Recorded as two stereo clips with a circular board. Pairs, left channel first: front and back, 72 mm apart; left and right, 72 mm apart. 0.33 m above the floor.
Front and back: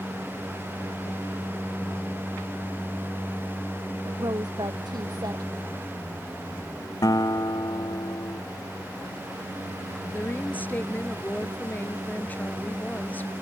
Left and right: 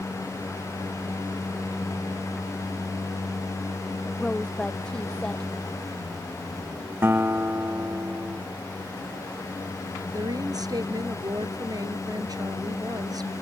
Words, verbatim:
Rosebud tea set. The reinstatement of Lord Tremaine and Charlie was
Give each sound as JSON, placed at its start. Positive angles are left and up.
{"t": 4.0, "sound": "a woman speaking", "azimuth_deg": 170}
{"t": 7.0, "sound": "a guitar", "azimuth_deg": -30}
{"t": 10.1, "sound": "a woman speaking", "azimuth_deg": -60}